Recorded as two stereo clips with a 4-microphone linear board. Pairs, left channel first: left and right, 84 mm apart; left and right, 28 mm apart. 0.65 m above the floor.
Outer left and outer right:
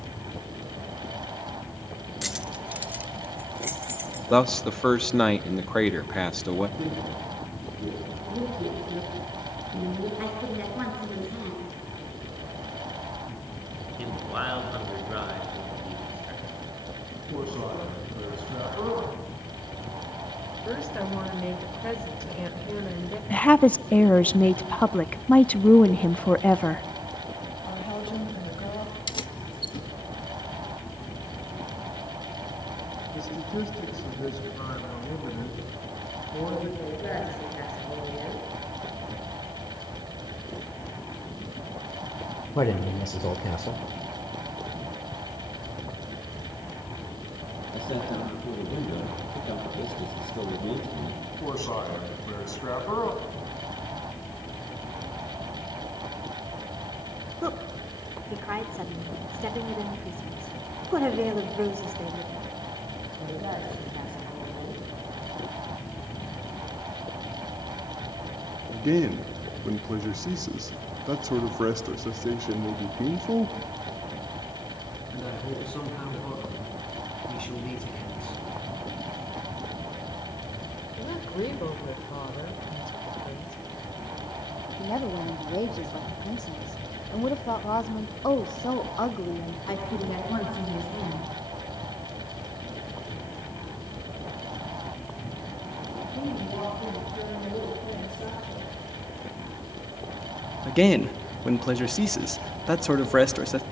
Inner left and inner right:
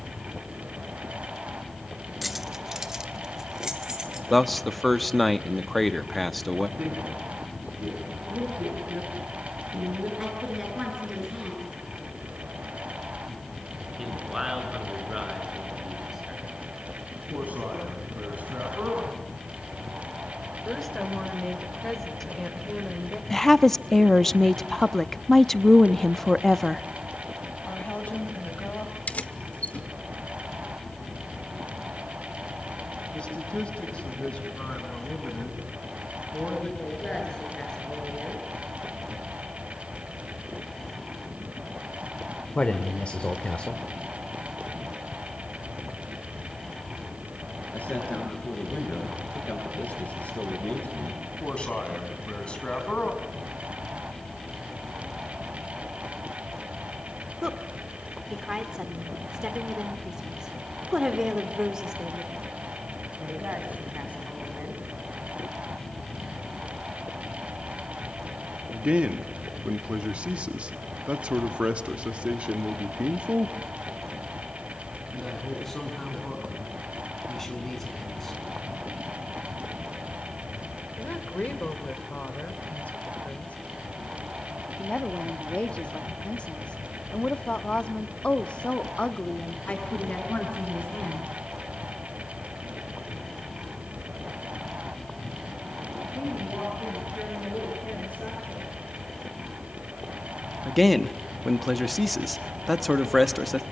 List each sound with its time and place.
2.2 s keys jangling: centre (ahead or behind), 0.5 m; by 4.2 s 25° right (ahead or behind), 3.5 m
4.3 s a man speaking: 5° left (ahead or behind), 0.8 m
6.8 s a man speaking: 70° right (ahead or behind), 8 m
8.3 s a woman speaking: 60° right (ahead or behind), 10 m
10.2 s a woman speaking: 20° right (ahead or behind), 9 m
14.0 s a man speaking: 15° right (ahead or behind), 7 m
17.1 s a man speaking: 80° right, 4.5 m
20.6 s a woman speaking: 10° left (ahead or behind), 2.5 m
23.3 s a woman speaking: 15° left (ahead or behind), 0.6 m
27.7 s a woman speaking: 75° left (ahead or behind), 4 m
29.1 s keys jangling: 70° left (ahead or behind), 1.0 m
33.1 s a man speaking: 45° left (ahead or behind), 8 m
36.8 s a woman speaking: 30° left (ahead or behind), 10 m
42.5 s a man speaking: 50° left (ahead or behind), 1.6 m
47.7 s a man speaking: 80° left, 8.5 m
51.2 s a man speaking: 45° left (ahead or behind), 5 m
57.4 s a woman speaking: 25° right (ahead or behind), 2.0 m
63.2 s a woman speaking: 75° right (ahead or behind), 5 m
68.7 s a man speaking: 50° right (ahead or behind), 1.1 m
75.1 s a man speaking: 15° left (ahead or behind), 6.5 m
81.0 s a woman speaking: 70° left (ahead or behind), 2.5 m
84.8 s a woman speaking: 50° left (ahead or behind), 0.9 m
89.7 s a woman speaking: 65° left (ahead or behind), 7.5 m
96.1 s a woman speaking: 65° left (ahead or behind), 8.5 m
100.7 s a man speaking: 5° left (ahead or behind), 1.2 m